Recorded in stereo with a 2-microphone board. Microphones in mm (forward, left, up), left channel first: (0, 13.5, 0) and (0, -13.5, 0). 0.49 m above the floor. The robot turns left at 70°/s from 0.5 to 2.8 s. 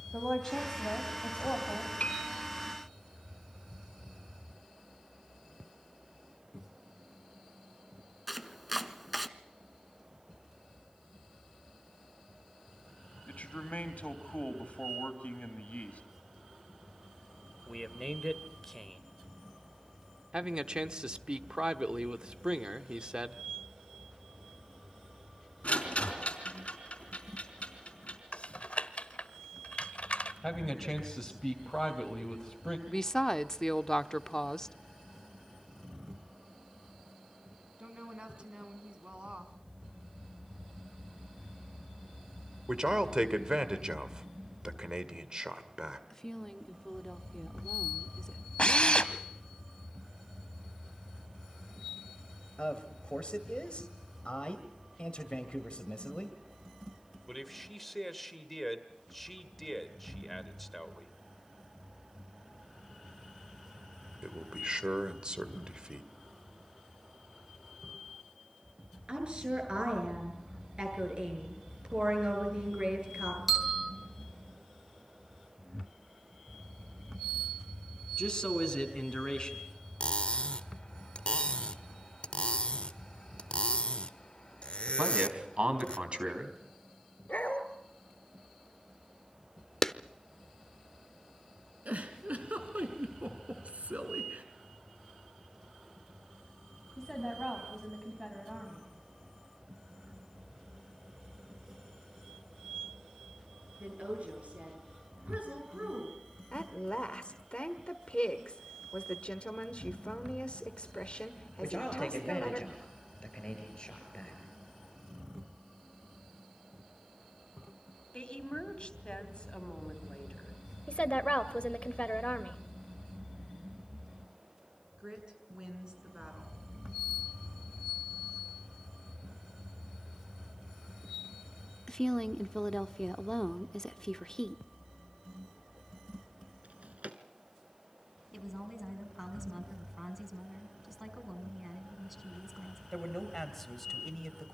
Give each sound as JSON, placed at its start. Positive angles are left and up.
{"t": 0.1, "sound": "a woman speaking", "azimuth_deg": 160, "distance_m": 2.5}
{"t": 2.0, "sound": "a piano", "side_deg": 65, "distance_m": 4.5}
{"t": 8.3, "sound": "chopping", "side_deg": -5, "distance_m": 1.1}
{"t": 13.3, "sound": "a man speaking", "side_deg": 70, "distance_m": 3.0}
{"t": 17.7, "sound": "a man speaking", "side_deg": 10, "distance_m": 1.5}
{"t": 20.3, "sound": "a man speaking", "side_deg": -35, "distance_m": 1.2}
{"t": 25.6, "sound": "a rattle", "side_deg": 60, "distance_m": 4.0}
{"t": 28.3, "sound": "typing on a keyboard", "side_deg": 60, "distance_m": 1.2}
{"t": 30.4, "sound": "a man speaking", "side_deg": 5, "distance_m": 3.0}
{"t": 32.9, "sound": "a woman speaking", "side_deg": 25, "distance_m": 0.8}
{"t": 37.8, "sound": "a woman speaking", "side_deg": -45, "distance_m": 3.5}
{"t": 42.7, "sound": "a man speaking", "side_deg": -30, "distance_m": 2.0}
{"t": 46.1, "sound": "a woman speaking", "side_deg": 25, "distance_m": 1.5}
{"t": 48.6, "sound": "a drill", "side_deg": 50, "distance_m": 1.5}
{"t": 52.6, "sound": "a man speaking", "side_deg": 45, "distance_m": 2.0}
{"t": 57.3, "sound": "a man speaking", "side_deg": 5, "distance_m": 2.0}
{"t": 64.2, "sound": "a man speaking", "side_deg": -40, "distance_m": 2.0}
{"t": 69.1, "sound": "a woman speaking", "side_deg": -40, "distance_m": 8.5}
{"t": 73.5, "sound": "a bell", "side_deg": -5, "distance_m": 3.5}
{"t": 78.2, "sound": "a man speaking", "side_deg": 30, "distance_m": 4.0}
{"t": 80.0, "sound": "cutlery clinking", "side_deg": 55, "distance_m": 0.9}
{"t": 85.0, "sound": "a man speaking", "side_deg": -45, "distance_m": 4.0}
{"t": 87.3, "sound": "a dog barking", "side_deg": 70, "distance_m": 3.5}
{"t": 89.8, "sound": "a clap", "side_deg": 15, "distance_m": 0.8}
{"t": 91.8, "sound": "a giggle", "side_deg": -75, "distance_m": 3.0}
{"t": 97.0, "sound": "a woman speaking", "side_deg": 10, "distance_m": 4.0}
{"t": 103.8, "sound": "a woman speaking", "side_deg": -65, "distance_m": 8.5}
{"t": 106.5, "sound": "a woman speaking", "side_deg": 50, "distance_m": 1.7}
{"t": 111.6, "sound": "a man speaking", "side_deg": 40, "distance_m": 7.5}
{"t": 118.1, "sound": "a woman speaking", "side_deg": 45, "distance_m": 3.0}
{"t": 120.9, "sound": "a woman speaking", "side_deg": 60, "distance_m": 1.5}
{"t": 125.0, "sound": "a woman speaking", "side_deg": -30, "distance_m": 7.0}
{"t": 131.9, "sound": "a woman speaking", "side_deg": 25, "distance_m": 1.0}
{"t": 136.6, "sound": "a drawer", "side_deg": -75, "distance_m": 1.6}
{"t": 138.3, "sound": "a woman speaking", "side_deg": -5, "distance_m": 5.0}
{"t": 142.9, "sound": "a man speaking", "side_deg": 10, "distance_m": 3.0}